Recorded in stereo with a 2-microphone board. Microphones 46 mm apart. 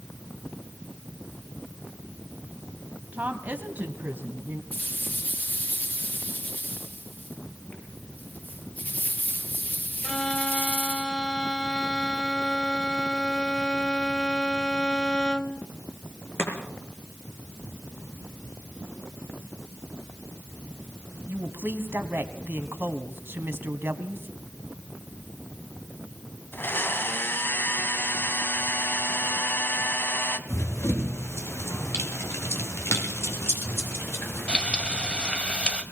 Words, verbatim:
Tom isn't in prison. You... You will please direct the enclosed to Mister O'W's.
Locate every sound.
3.1 s a woman speaking: 30° right (ahead or behind), 1.7 m; by 4.6 s 45° right (ahead or behind), 2.5 m
4.7 s a rattle: 35° left (ahead or behind), 7.5 m
10.0 s a violin: 15° left (ahead or behind), 0.9 m
16.4 s chopping: 65° left (ahead or behind), 6 m
21.3 s a woman speaking: 50° right (ahead or behind), 1.9 m
26.5 s a blender: 50° left (ahead or behind), 1.2 m
30.5 s running footsteps: 85° left, 5.5 m; by 35.2 s 55° left (ahead or behind), 6 m
34.5 s frying: 20° left (ahead or behind), 1.7 m